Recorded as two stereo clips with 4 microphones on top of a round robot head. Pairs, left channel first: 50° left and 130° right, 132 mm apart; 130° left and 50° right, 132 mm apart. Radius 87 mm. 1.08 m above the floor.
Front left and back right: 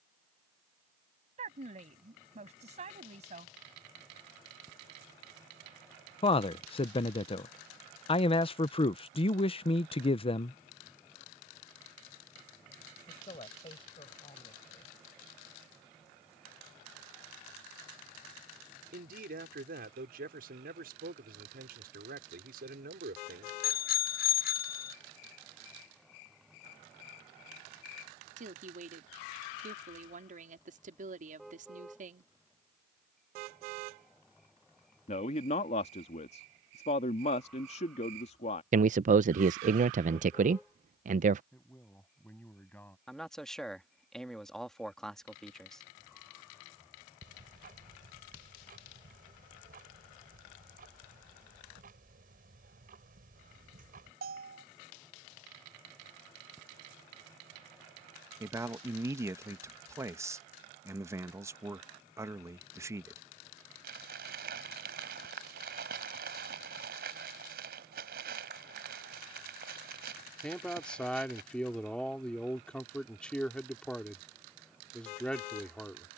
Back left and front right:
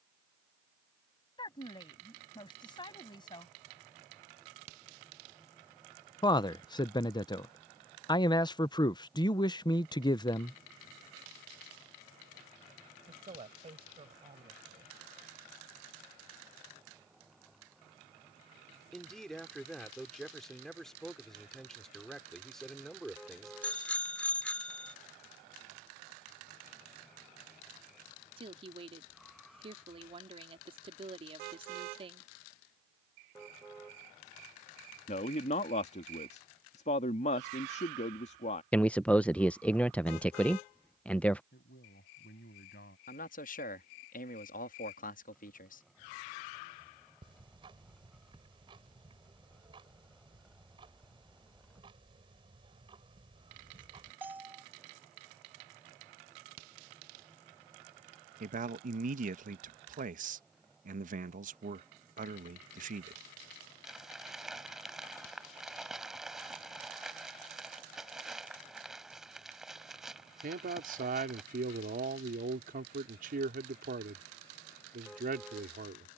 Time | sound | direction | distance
1.4 | a woman speaking | 170° right | ?
6.2 | a man speaking | 80° left | ?
13.1 | a woman speaking | straight ahead | ?
18.9 | a man speaking | 145° right | ?
23.6 | a bicycle bell | 50° left | ?
28.4 | a woman speaking | 100° right | ?
35.1 | a man speaking | 95° left | ?
38.7 | a man speaking | 150° right | ?
41.5 | a man speaking | 130° left | ?
43.1 | a man speaking | 140° left | ?
47.2 | ticking | 105° right | ?
54.2 | a bell | 130° right | ?
58.4 | a man speaking | 60° right | ?
63.8 | crumpling | 140° right | ?
70.4 | a man speaking | 30° right | ?